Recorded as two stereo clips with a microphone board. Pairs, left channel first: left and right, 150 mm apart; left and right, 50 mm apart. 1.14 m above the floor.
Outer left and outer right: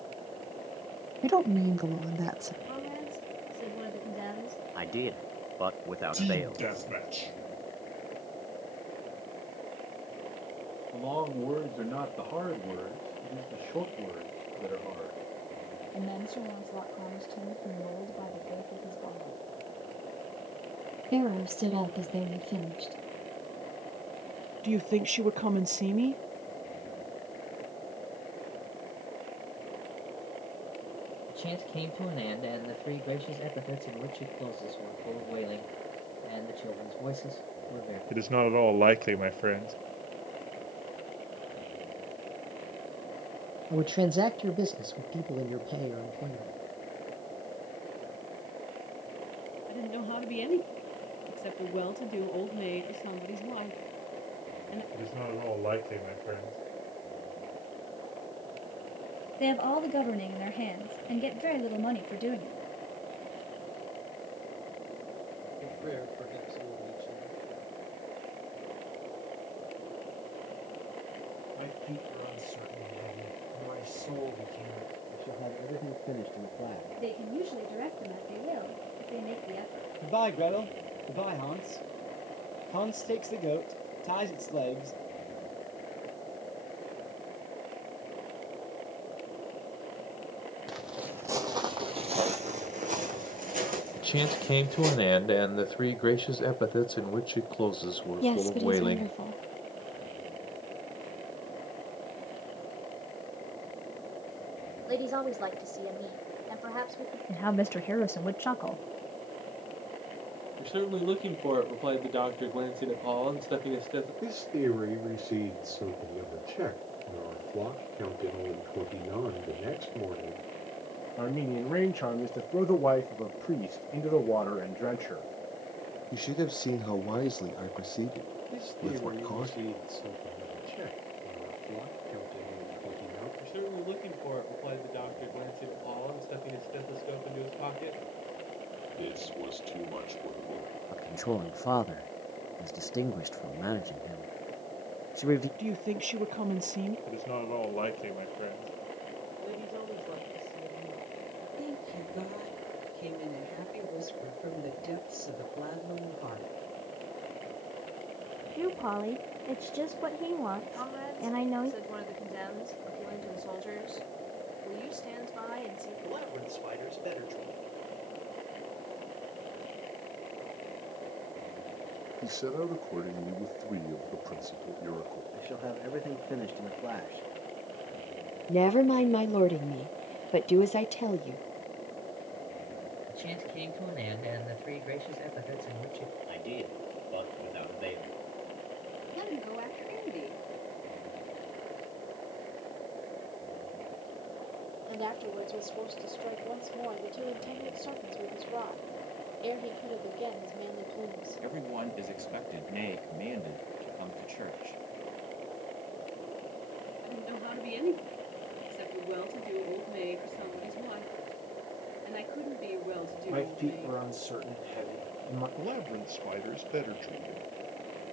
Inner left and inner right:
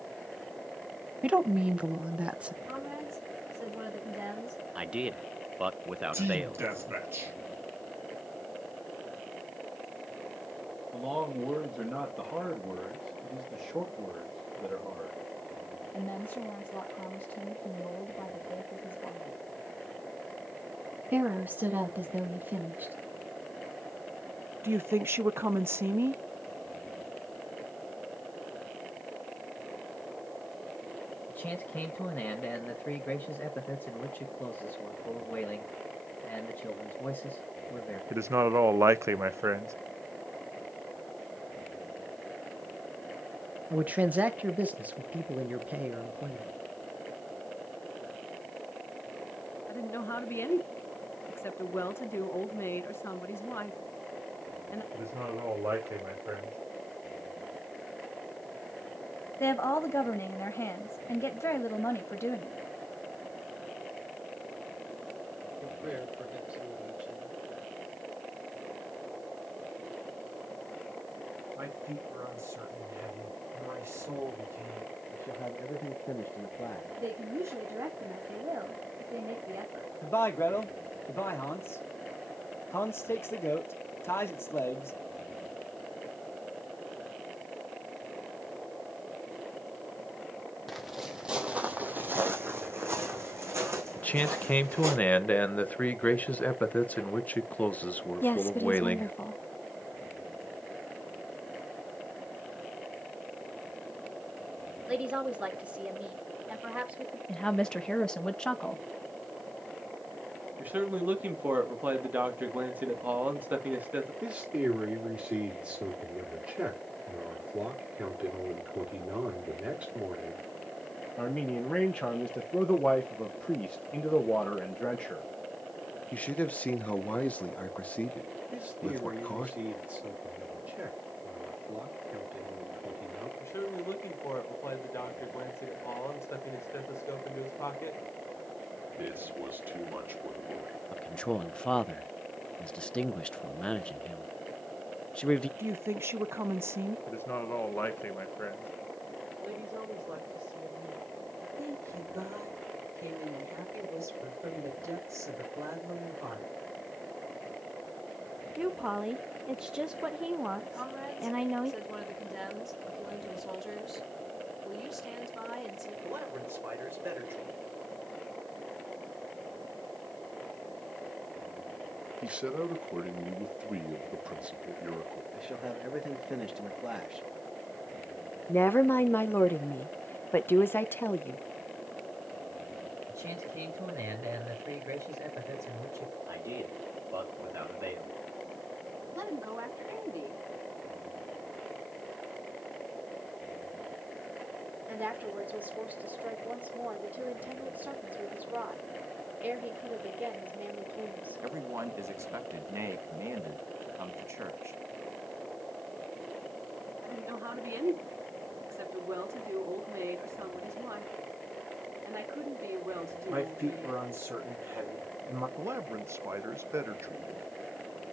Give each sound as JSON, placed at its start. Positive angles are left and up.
{"t": 1.2, "sound": "a woman speaking", "side_deg": -25, "distance_m": 0.7}
{"t": 2.6, "sound": "a woman speaking", "side_deg": -65, "distance_m": 5.5}
{"t": 4.8, "sound": "a man speaking", "side_deg": -20, "distance_m": 0.5}
{"t": 6.1, "sound": "a man speaking", "side_deg": -50, "distance_m": 2.0}
{"t": 10.9, "sound": "a man speaking", "side_deg": -15, "distance_m": 1.7}
{"t": 15.9, "sound": "a woman speaking", "side_deg": 35, "distance_m": 1.3}
{"t": 21.1, "sound": "a woman speaking", "side_deg": -40, "distance_m": 1.7}
{"t": 24.6, "sound": "a woman speaking", "side_deg": -55, "distance_m": 0.8}
{"t": 31.3, "sound": "a man speaking", "side_deg": 40, "distance_m": 1.3}
{"t": 38.1, "sound": "a man speaking", "side_deg": -70, "distance_m": 0.6}
{"t": 43.7, "sound": "a man speaking", "side_deg": -35, "distance_m": 0.8}
{"t": 49.7, "sound": "a woman speaking", "side_deg": 55, "distance_m": 1.0}
{"t": 54.9, "sound": "a man speaking", "side_deg": -70, "distance_m": 3.0}
{"t": 59.4, "sound": "a woman speaking", "side_deg": 65, "distance_m": 1.8}
{"t": 65.6, "sound": "a man speaking", "side_deg": -30, "distance_m": 3.5}
{"t": 71.5, "sound": "a man speaking", "side_deg": -60, "distance_m": 5.0}
{"t": 75.1, "sound": "a man speaking", "side_deg": 60, "distance_m": 0.9}
{"t": 77.0, "sound": "a woman speaking", "side_deg": -75, "distance_m": 2.0}
{"t": 80.0, "sound": "a man speaking", "side_deg": 60, "distance_m": 1.4}
{"t": 90.7, "sound": "footsteps", "side_deg": 0, "distance_m": 1.7}
{"t": 94.0, "sound": "a man speaking", "side_deg": 35, "distance_m": 0.9}
{"t": 98.2, "sound": "a woman speaking", "side_deg": 45, "distance_m": 0.7}
{"t": 104.9, "sound": "a woman speaking", "side_deg": -25, "distance_m": 2.5}
{"t": 107.3, "sound": "a woman speaking", "side_deg": 15, "distance_m": 1.3}
{"t": 110.6, "sound": "a man speaking", "side_deg": -35, "distance_m": 1.7}
{"t": 114.2, "sound": "a man speaking", "side_deg": -25, "distance_m": 3.0}
{"t": 121.2, "sound": "a man speaking", "side_deg": 20, "distance_m": 1.0}
{"t": 126.1, "sound": "a man speaking", "side_deg": 30, "distance_m": 1.1}
{"t": 128.5, "sound": "a man speaking", "side_deg": -30, "distance_m": 3.0}
{"t": 133.4, "sound": "a man speaking", "side_deg": 70, "distance_m": 2.0}
{"t": 139.0, "sound": "a man speaking", "side_deg": -45, "distance_m": 2.0}
{"t": 140.9, "sound": "a man speaking", "side_deg": 20, "distance_m": 0.6}
{"t": 145.6, "sound": "a woman speaking", "side_deg": -55, "distance_m": 0.7}
{"t": 147.1, "sound": "a man speaking", "side_deg": 50, "distance_m": 1.0}
{"t": 149.4, "sound": "a woman speaking", "side_deg": -45, "distance_m": 4.0}
{"t": 151.6, "sound": "a woman speaking", "side_deg": -85, "distance_m": 5.0}
{"t": 158.6, "sound": "a woman speaking", "side_deg": -15, "distance_m": 0.6}
{"t": 160.7, "sound": "a woman speaking", "side_deg": -5, "distance_m": 2.5}
{"t": 166.0, "sound": "a man speaking", "side_deg": -50, "distance_m": 4.0}
{"t": 172.2, "sound": "a man speaking", "side_deg": -25, "distance_m": 1.0}
{"t": 175.3, "sound": "a man speaking", "side_deg": -15, "distance_m": 1.5}
{"t": 178.5, "sound": "a woman speaking", "side_deg": 50, "distance_m": 0.7}
{"t": 183.1, "sound": "a man speaking", "side_deg": -80, "distance_m": 6.0}
{"t": 186.3, "sound": "a man speaking", "side_deg": -80, "distance_m": 2.5}
{"t": 189.1, "sound": "a woman speaking", "side_deg": -65, "distance_m": 7.0}
{"t": 194.9, "sound": "a woman speaking", "side_deg": -35, "distance_m": 2.5}
{"t": 201.4, "sound": "a man speaking", "side_deg": -70, "distance_m": 1.5}
{"t": 207.0, "sound": "a woman speaking", "side_deg": -80, "distance_m": 3.0}
{"t": 213.3, "sound": "a man speaking", "side_deg": -55, "distance_m": 6.0}
{"t": 215.6, "sound": "a man speaking", "side_deg": -65, "distance_m": 1.0}